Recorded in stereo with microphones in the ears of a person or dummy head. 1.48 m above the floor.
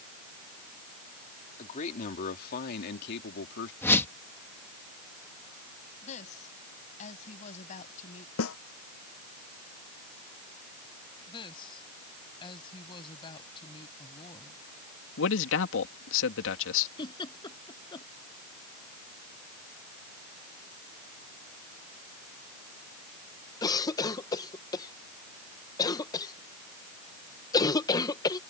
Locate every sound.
1.6 s a man speaking: 40° left (ahead or behind); by 3.7 s 65° left (ahead or behind)
3.8 s a whoosh: 15° left (ahead or behind)
6.0 s a woman speaking: 40° left (ahead or behind)
8.4 s a snare drum: 85° left
11.3 s a woman speaking: 30° left (ahead or behind)
15.2 s a man speaking: 75° left (ahead or behind)
17.0 s a giggle: 25° left (ahead or behind)
23.6 s a cough: 20° left (ahead or behind)